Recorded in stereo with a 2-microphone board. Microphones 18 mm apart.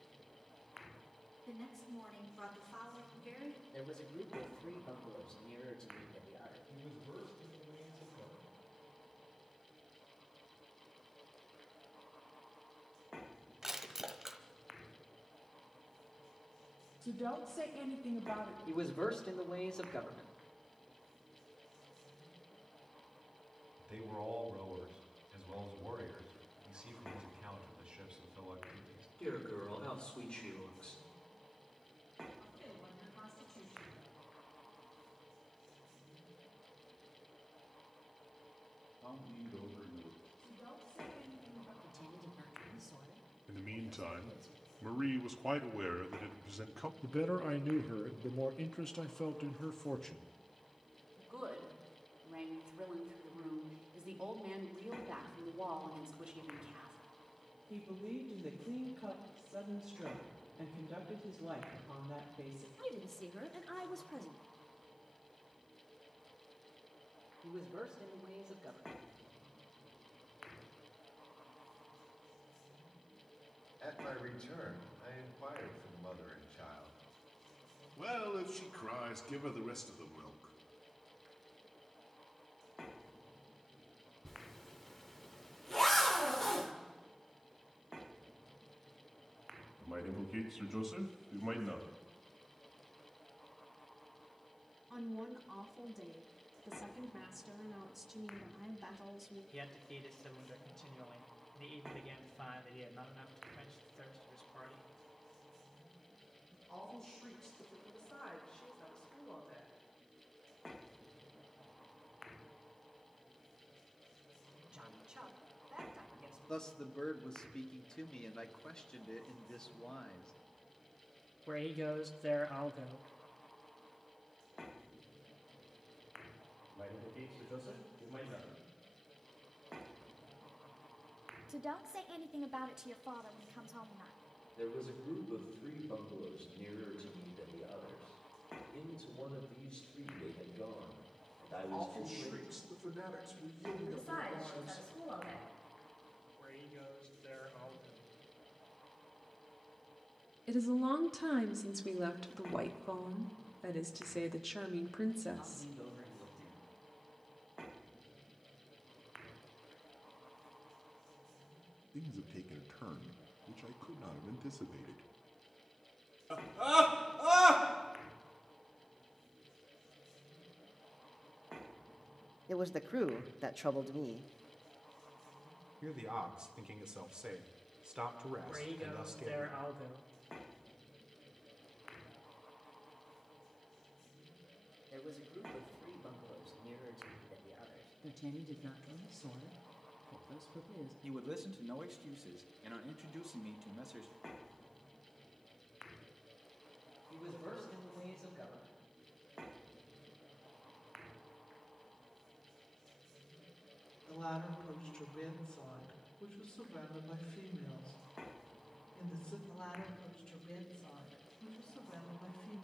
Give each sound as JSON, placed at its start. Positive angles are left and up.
{"t": 1.5, "sound": "a woman speaking", "side_deg": 10, "distance_m": 4.5}
{"t": 3.7, "sound": "a man speaking", "side_deg": 45, "distance_m": 4.5}
{"t": 6.7, "sound": "a man speaking", "side_deg": 0, "distance_m": 9.5}
{"t": 13.6, "sound": "crushing", "side_deg": -25, "distance_m": 1.2}
{"t": 17.0, "sound": "a woman speaking", "side_deg": 15, "distance_m": 1.5}
{"t": 18.7, "sound": "a man speaking", "side_deg": 50, "distance_m": 1.5}
{"t": 23.8, "sound": "a man speaking", "side_deg": -75, "distance_m": 3.5}
{"t": 29.2, "sound": "a man speaking", "side_deg": 70, "distance_m": 5.5}
{"t": 32.4, "sound": "a woman speaking", "side_deg": 15, "distance_m": 4.0}
{"t": 39.0, "sound": "a man speaking", "side_deg": 75, "distance_m": 2.5}
{"t": 40.4, "sound": "a woman speaking", "side_deg": 60, "distance_m": 6.5}
{"t": 41.8, "sound": "a woman speaking", "side_deg": 0, "distance_m": 3.0}
{"t": 43.5, "sound": "a man speaking", "side_deg": -10, "distance_m": 1.0}
{"t": 47.0, "sound": "a man speaking", "side_deg": 25, "distance_m": 0.8}
{"t": 51.2, "sound": "a woman speaking", "side_deg": -75, "distance_m": 3.5}
{"t": 57.7, "sound": "a woman speaking", "side_deg": -35, "distance_m": 2.5}
{"t": 62.8, "sound": "a woman speaking", "side_deg": 15, "distance_m": 1.1}
{"t": 67.4, "sound": "a man speaking", "side_deg": -65, "distance_m": 2.0}
{"t": 73.8, "sound": "a man speaking", "side_deg": 65, "distance_m": 3.5}
{"t": 78.0, "sound": "a man speaking", "side_deg": 20, "distance_m": 1.5}
{"t": 84.2, "sound": "a zipper", "side_deg": 15, "distance_m": 1.5}
{"t": 89.8, "sound": "a man speaking", "side_deg": -5, "distance_m": 1.5}
{"t": 94.9, "sound": "a woman speaking", "side_deg": -10, "distance_m": 1.4}
{"t": 99.5, "sound": "a man speaking", "side_deg": 30, "distance_m": 1.8}
{"t": 106.5, "sound": "a woman speaking", "side_deg": 35, "distance_m": 6.5}
{"t": 107.8, "sound": "a woman speaking", "side_deg": 50, "distance_m": 5.5}
{"t": 114.7, "sound": "a man speaking", "side_deg": -65, "distance_m": 2.5}
{"t": 116.5, "sound": "a man speaking", "side_deg": 45, "distance_m": 1.1}
{"t": 121.5, "sound": "a man speaking", "side_deg": 10, "distance_m": 1.1}
{"t": 126.7, "sound": "a man speaking", "side_deg": -5, "distance_m": 3.5}
{"t": 131.5, "sound": "a woman speaking", "side_deg": -30, "distance_m": 0.8}
{"t": 134.6, "sound": "a man speaking", "side_deg": 65, "distance_m": 9.5}
{"t": 141.5, "sound": "a woman speaking", "side_deg": -10, "distance_m": 4.5}
{"t": 143.9, "sound": "a woman speaking", "side_deg": 60, "distance_m": 7.5}
{"t": 146.4, "sound": "a man speaking", "side_deg": 75, "distance_m": 1.9}
{"t": 150.5, "sound": "a woman speaking", "side_deg": 0, "distance_m": 0.8}
{"t": 155.3, "sound": "a man speaking", "side_deg": 10, "distance_m": 5.5}
{"t": 161.9, "sound": "a man speaking", "side_deg": -10, "distance_m": 0.9}
{"t": 166.3, "sound": "a scream", "side_deg": -35, "distance_m": 3.5}
{"t": 172.5, "sound": "a man speaking", "side_deg": 0, "distance_m": 0.6}
{"t": 175.8, "sound": "a man speaking", "side_deg": -55, "distance_m": 1.5}
{"t": 178.5, "sound": "a man speaking", "side_deg": -25, "distance_m": 2.5}
{"t": 184.9, "sound": "a man speaking", "side_deg": 5, "distance_m": 3.0}
{"t": 188.0, "sound": "a woman speaking", "side_deg": 10, "distance_m": 1.0}
{"t": 191.0, "sound": "a man speaking", "side_deg": -20, "distance_m": 1.1}
{"t": 197.1, "sound": "a man speaking", "side_deg": 25, "distance_m": 10.0}
{"t": 204.1, "sound": "a woman speaking", "side_deg": 70, "distance_m": 6.0}
{"t": 209.5, "sound": "a woman speaking", "side_deg": 60, "distance_m": 5.0}